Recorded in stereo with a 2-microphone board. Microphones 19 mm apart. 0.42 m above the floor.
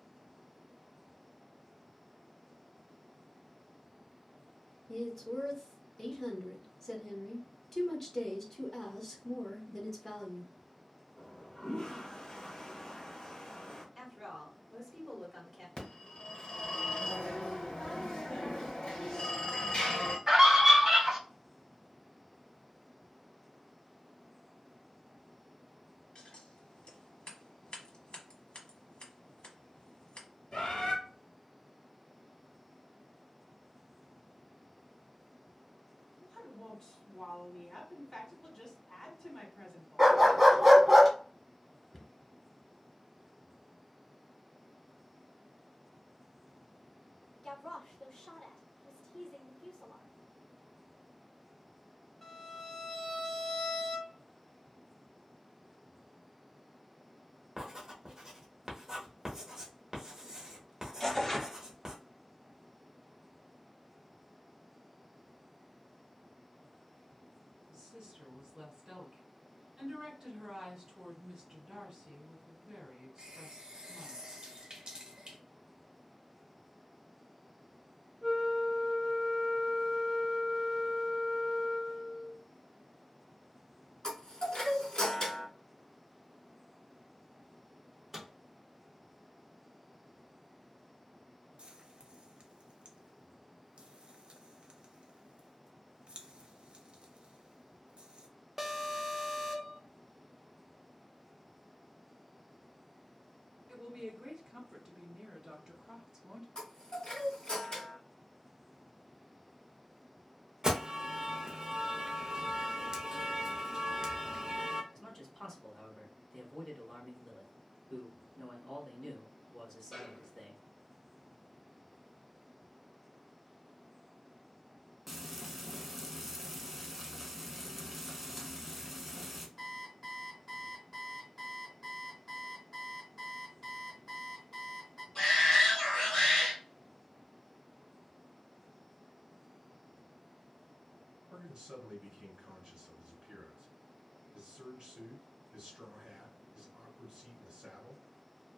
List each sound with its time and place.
4.9 s a woman speaking: 10° left (ahead or behind), 0.9 m
11.2 s a toilet flushing: 35° left (ahead or behind), 0.8 m
13.9 s a woman speaking: 10° right (ahead or behind), 1.2 m
15.8 s a phone ringing: 60° left (ahead or behind), 1.3 m
20.3 s a scream: 35° right (ahead or behind), 0.8 m
26.1 s scissors: 60° left (ahead or behind), 0.9 m
30.5 s a bird: 50° left (ahead or behind), 1.2 m
36.1 s a woman speaking: 30° left (ahead or behind), 1.1 m
40.0 s a dog barking: 15° right (ahead or behind), 0.7 m
41.9 s a cupboard door: 15° left (ahead or behind), 0.9 m
47.4 s a woman speaking: 35° left (ahead or behind), 1.0 m
52.2 s a violin: 5° left (ahead or behind), 0.9 m
57.6 s writing: 30° right (ahead or behind), 0.8 m
61.0 s tearing paper: 15° left (ahead or behind), 0.5 m
67.7 s a woman speaking: 45° right (ahead or behind), 1.7 m
73.2 s a running tap: 55° right (ahead or behind), 0.7 m
78.2 s a flute: 25° right (ahead or behind), 1.2 m
84.0 s a chime: 40° left (ahead or behind), 1.0 m
88.1 s a microwave: 20° right (ahead or behind), 0.6 m
91.6 s frying: 75° right (ahead or behind), 0.5 m
98.6 s an alarm: 20° right (ahead or behind), 0.5 m
103.7 s a woman speaking: 25° right (ahead or behind), 0.7 m
106.5 s a chime: 40° left (ahead or behind), 1.8 m
110.6 s an alarm: 40° right (ahead or behind), 0.6 m
114.9 s a man speaking: 25° left (ahead or behind), 0.9 m
119.9 s a snare drum: 10° left (ahead or behind), 1.7 m
125.1 s frying: 5° right (ahead or behind), 0.7 m
129.6 s an alarm clock: 5° left (ahead or behind), 1.5 m
135.2 s a shout: 45° left (ahead or behind), 1.9 m
141.3 s a man speaking: 60° right (ahead or behind), 1.3 m